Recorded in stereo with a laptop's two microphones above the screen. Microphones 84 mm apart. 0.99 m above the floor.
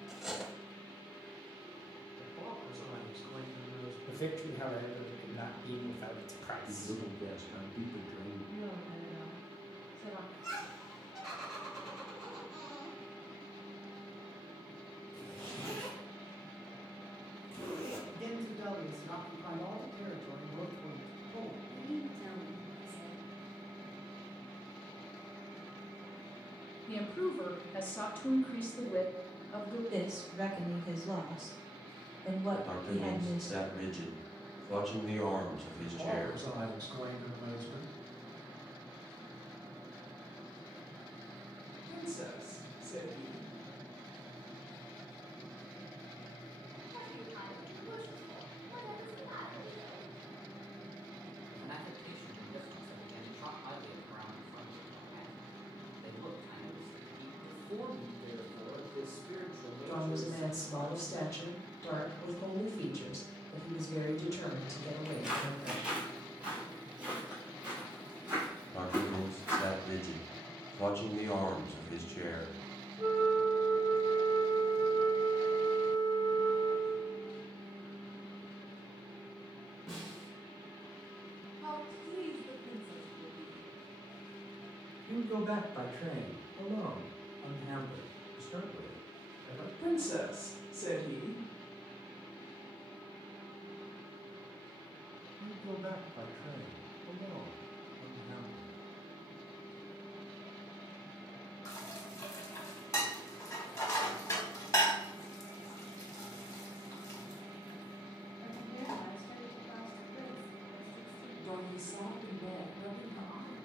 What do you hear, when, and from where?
0.1 s cutlery clinking: 5° right (ahead or behind), 0.5 m
2.2 s a man speaking: centre (ahead or behind), 1.4 m
4.1 s a man speaking: 40° left (ahead or behind), 0.7 m
6.7 s a man speaking: 40° right (ahead or behind), 0.7 m
8.5 s a woman speaking: 10° right (ahead or behind), 0.6 m
10.3 s laughter: centre (ahead or behind), 1.1 m
15.1 s a zipper: 30° left (ahead or behind), 0.9 m
18.1 s a man speaking: 10° left (ahead or behind), 1.2 m
21.7 s a woman speaking: 15° left (ahead or behind), 1.8 m
26.9 s a woman speaking: 20° left (ahead or behind), 0.5 m
29.9 s a woman speaking: 10° right (ahead or behind), 1.4 m
32.6 s a man speaking: centre (ahead or behind), 0.8 m
35.8 s a man speaking: 50° right (ahead or behind), 0.9 m
41.9 s a woman speaking: 20° right (ahead or behind), 1.3 m
46.9 s a woman speaking: 50° right (ahead or behind), 1.0 m
51.5 s a man speaking: 35° right (ahead or behind), 1.4 m
57.4 s a man speaking: 45° right (ahead or behind), 0.6 m
59.9 s a woman speaking: 35° left (ahead or behind), 0.9 m
65.0 s footsteps: 5° right (ahead or behind), 1.0 m; by 69.7 s 15° right (ahead or behind), 2.5 m
68.7 s a man speaking: 30° left (ahead or behind), 0.6 m
73.0 s a flute: 35° right (ahead or behind), 0.8 m
79.9 s a snare drum: centre (ahead or behind), 1.0 m
81.6 s a woman speaking: 10° right (ahead or behind), 1.5 m
85.1 s a man speaking: 5° right (ahead or behind), 1.9 m
88.4 s a man speaking: centre (ahead or behind), 1.2 m
89.8 s a woman speaking: 35° left (ahead or behind), 0.6 m
95.4 s a man speaking: 55° right (ahead or behind), 1.3 m
101.7 s dishes clattering: 35° left (ahead or behind), 0.6 m
108.4 s a woman speaking: 50° left (ahead or behind), 0.8 m
111.4 s a woman speaking: 45° left (ahead or behind), 0.6 m